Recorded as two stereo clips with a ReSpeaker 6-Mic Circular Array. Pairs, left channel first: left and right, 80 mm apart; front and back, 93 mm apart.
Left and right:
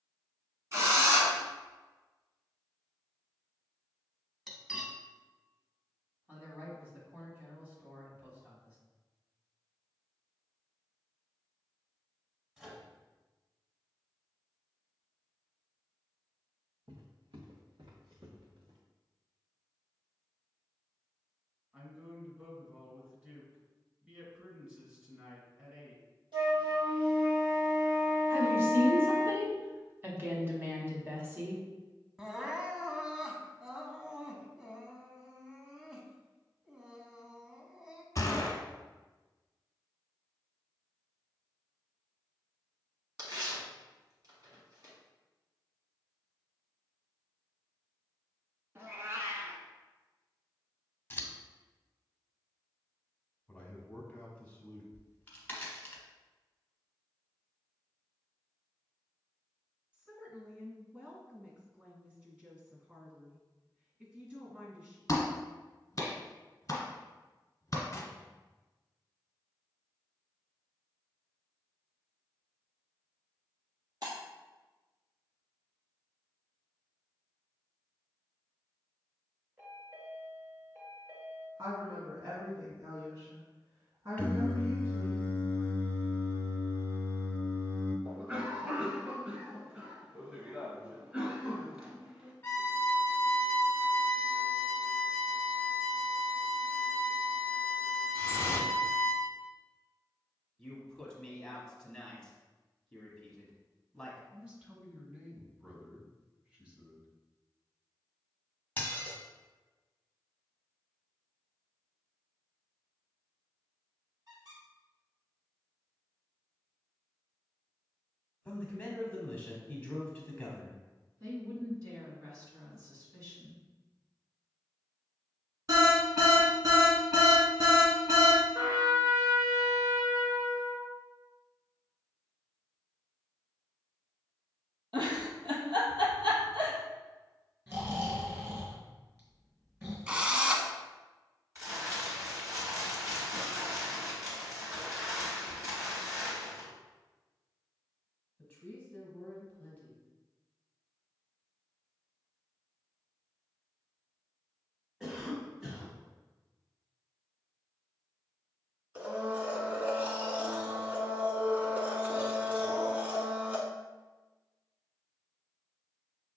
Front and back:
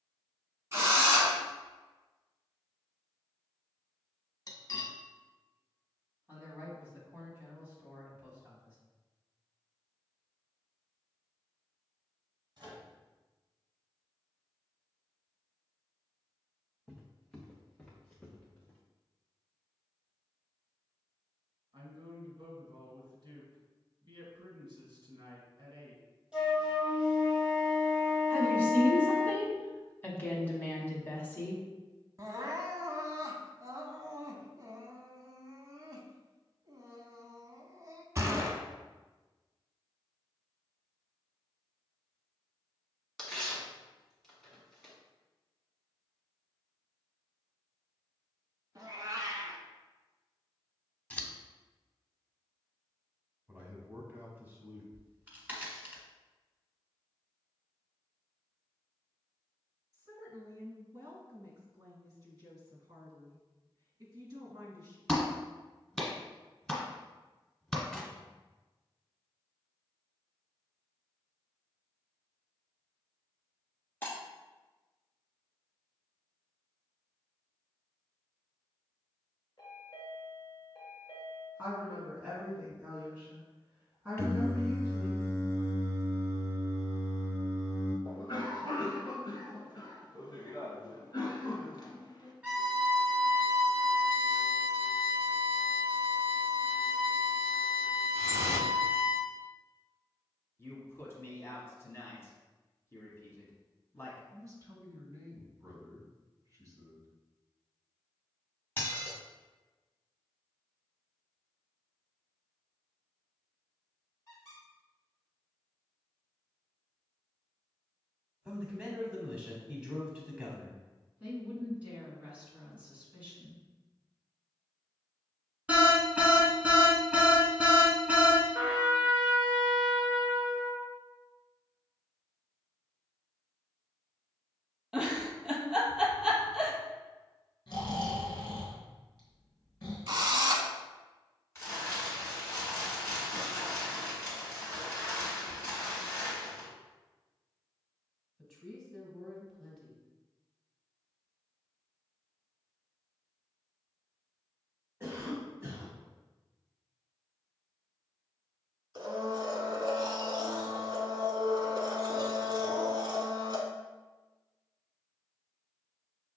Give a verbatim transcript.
On their right was the corner general store and post office. I'm going to Pokeball with the Duke. Be at Prudence's tonight at eight. Have you seen something? Again demanded Bessie. But I have worked out the solution. Certainly, and welcome, exclaimed Mister Joseph heartily. If you don't mind a sh- I remember everything, Alyosha. I remember you Dove grande. You put me out tonight, he repeated, like... I was telling your name, brother, she said. From the commander of the militia, he drove to the governor. They wouldn't dare arrest her on suspicion. But trees there were in plenty.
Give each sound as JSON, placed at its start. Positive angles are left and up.
{"t": 0.7, "sound": "a drill", "azimuth_deg": -125, "distance_m": 1.7}
{"t": 4.5, "sound": "cutlery clinking", "azimuth_deg": 0, "distance_m": 0.8}
{"t": 6.3, "sound": "a man speaking", "azimuth_deg": -130, "distance_m": 1.7}
{"t": 12.6, "sound": "a microwave", "azimuth_deg": -165, "distance_m": 1.6}
{"t": 16.9, "sound": "footsteps", "azimuth_deg": -95, "distance_m": 1.0}
{"t": 21.7, "sound": "a man speaking", "azimuth_deg": -155, "distance_m": 2.0}
{"t": 26.3, "sound": "a flute", "azimuth_deg": -100, "distance_m": 2.0}
{"t": 28.3, "sound": "a woman speaking", "azimuth_deg": -55, "distance_m": 1.3}
{"t": 32.2, "sound": "crying", "azimuth_deg": -165, "distance_m": 0.7}
{"t": 38.1, "sound": "a gunshot", "azimuth_deg": 130, "distance_m": 0.8}
{"t": 43.2, "sound": "tearing paper", "azimuth_deg": -85, "distance_m": 1.7}
{"t": 48.8, "sound": "a cat meowing", "azimuth_deg": -140, "distance_m": 0.7}
{"t": 51.1, "sound": "scissors", "azimuth_deg": 55, "distance_m": 0.7}
{"t": 53.5, "sound": "a man speaking", "azimuth_deg": 140, "distance_m": 1.0}
{"t": 54.9, "sound": "a crack", "azimuth_deg": 125, "distance_m": 1.4}
{"t": 59.9, "sound": "a woman speaking", "azimuth_deg": -155, "distance_m": 2.0}
{"t": 65.1, "sound": "a clap", "azimuth_deg": 85, "distance_m": 1.3}
{"t": 67.9, "sound": "knocking", "azimuth_deg": 80, "distance_m": 1.1}
{"t": 74.0, "sound": "breaking glass", "azimuth_deg": -70, "distance_m": 1.3}
{"t": 79.6, "sound": "a chime", "azimuth_deg": -40, "distance_m": 1.8}
{"t": 81.6, "sound": "a woman speaking", "azimuth_deg": -110, "distance_m": 1.6}
{"t": 84.2, "sound": "singing", "azimuth_deg": 40, "distance_m": 0.7}
{"t": 88.0, "sound": "a cough", "azimuth_deg": -20, "distance_m": 1.8}
{"t": 92.4, "sound": "a violin", "azimuth_deg": 110, "distance_m": 1.3}
{"t": 98.2, "sound": "dripping", "azimuth_deg": 130, "distance_m": 0.6}
{"t": 100.6, "sound": "a man speaking", "azimuth_deg": 20, "distance_m": 1.4}
{"t": 104.3, "sound": "a man speaking", "azimuth_deg": -155, "distance_m": 1.6}
{"t": 108.8, "sound": "dishes clattering", "azimuth_deg": 45, "distance_m": 0.9}
{"t": 114.3, "sound": "a squeak", "azimuth_deg": -55, "distance_m": 1.9}
{"t": 118.5, "sound": "a man speaking", "azimuth_deg": 125, "distance_m": 1.0}
{"t": 121.2, "sound": "a woman speaking", "azimuth_deg": -110, "distance_m": 1.9}
{"t": 125.7, "sound": "an alarm", "azimuth_deg": -110, "distance_m": 1.3}
{"t": 128.6, "sound": "a trumpet", "azimuth_deg": -115, "distance_m": 1.1}
{"t": 134.9, "sound": "a giggle", "azimuth_deg": -100, "distance_m": 1.1}
{"t": 137.7, "sound": "snoring", "azimuth_deg": -30, "distance_m": 1.7}
{"t": 140.1, "sound": "a drill", "azimuth_deg": -160, "distance_m": 0.5}
{"t": 141.6, "sound": "crumpling", "azimuth_deg": -55, "distance_m": 2.0}
{"t": 148.4, "sound": "a woman speaking", "azimuth_deg": 85, "distance_m": 1.4}
{"t": 155.0, "sound": "a cough", "azimuth_deg": -160, "distance_m": 1.1}
{"t": 158.9, "sound": "a blender", "azimuth_deg": -155, "distance_m": 0.9}